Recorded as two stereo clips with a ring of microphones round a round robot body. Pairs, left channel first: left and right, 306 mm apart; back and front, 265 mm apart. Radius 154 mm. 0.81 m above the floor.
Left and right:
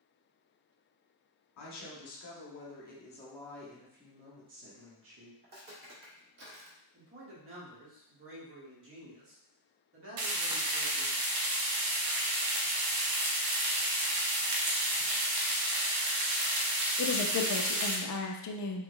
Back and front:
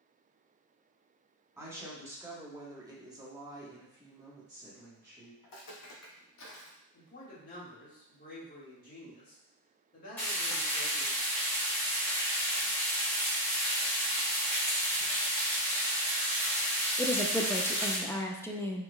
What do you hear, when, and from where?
1.6 s a woman speaking: 80° left, 1.5 m; by 5.3 s 75° right, 1.3 m
5.4 s footsteps: 150° right, 2 m; by 6.8 s 130° right, 1.1 m
6.9 s a man speaking: 130° right, 1.3 m
10.2 s frying: 95° right, 0.8 m
17.0 s a woman speaking: 100° left, 0.6 m